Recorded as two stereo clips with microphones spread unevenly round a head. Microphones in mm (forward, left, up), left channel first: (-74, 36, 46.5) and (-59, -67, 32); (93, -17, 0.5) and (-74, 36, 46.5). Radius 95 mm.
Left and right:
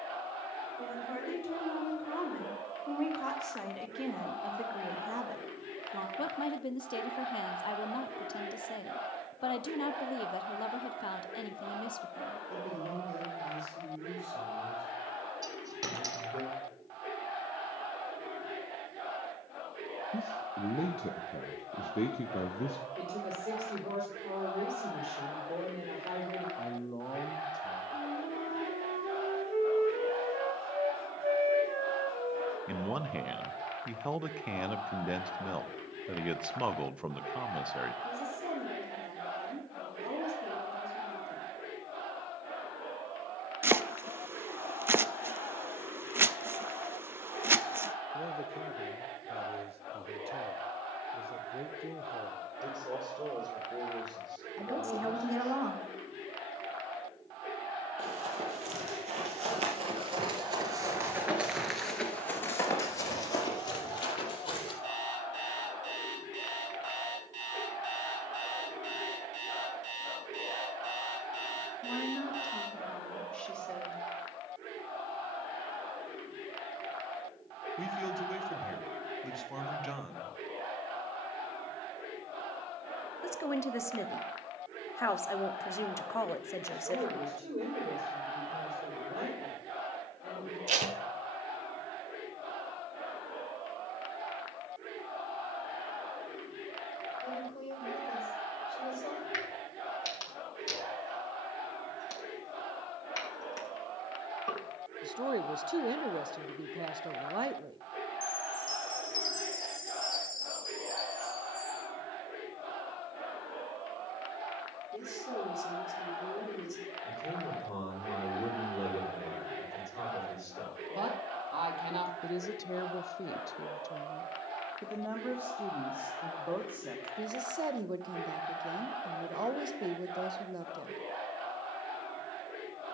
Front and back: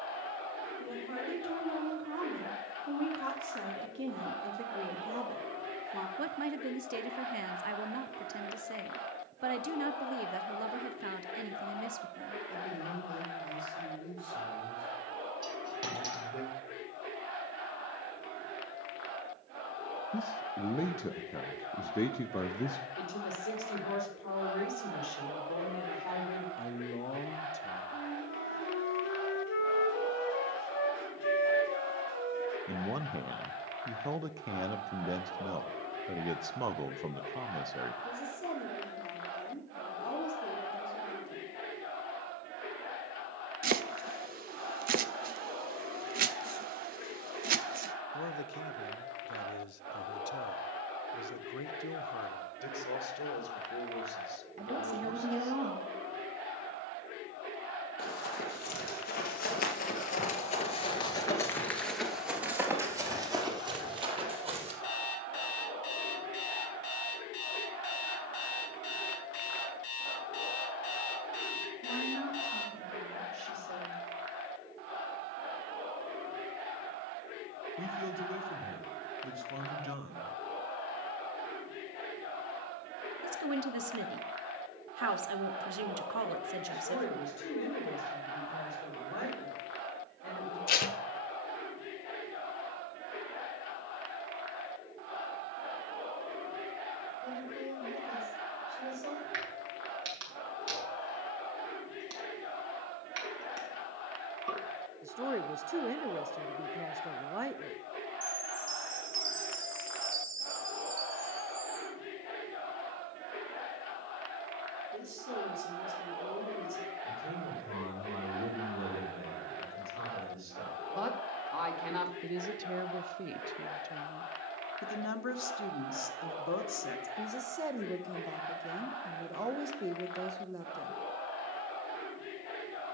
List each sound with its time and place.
0.8 s a woman speaking: 160° left, 5.5 m; by 6.1 s 120° right, 2.5 m
6.2 s a woman speaking: 130° left, 0.7 m
12.5 s a man speaking: 65° right, 4.5 m
15.4 s a dropped coin: 140° right, 3.5 m
20.1 s a man speaking: 65° left, 0.6 m
23.0 s a woman speaking: 30° right, 5 m
26.6 s a man speaking: 40° left, 1.0 m
27.9 s a flute: 50° right, 2 m
32.7 s a man speaking: 170° right, 0.5 m
38.0 s a woman speaking: 80° right, 5 m
43.6 s chopping: 155° right, 0.6 m
48.1 s a man speaking: 20° right, 0.6 m
52.6 s a man speaking: 10° right, 1.8 m
54.6 s a woman speaking: 145° right, 2 m
58.0 s running footsteps: 65° right, 3 m; by 64.7 s 120° left, 3 m
64.8 s an alarm clock: 50° right, 5 m
71.8 s a woman speaking: straight behind, 3.5 m
77.8 s a man speaking: 175° right, 1.9 m
83.2 s a woman speaking: 165° left, 1.1 m
86.7 s a woman speaking: 45° right, 6 m
90.7 s tape being pulled: 65° right, 1.0 m
97.2 s a woman speaking: 135° left, 6 m
99.3 s a crack: 150° left, 6 m
105.0 s a woman speaking: 130° right, 0.6 m
108.2 s a chime: 135° left, 3.5 m
114.9 s a woman speaking: 155° left, 4.5 m
117.0 s a man speaking: 155° left, 5.5 m
120.9 s a woman speaking: 115° right, 2.5 m
122.2 s a woman speaking: 140° left, 0.5 m
124.8 s a woman speaking: 5° left, 1.2 m
127.2 s a woman speaking: 130° right, 1.2 m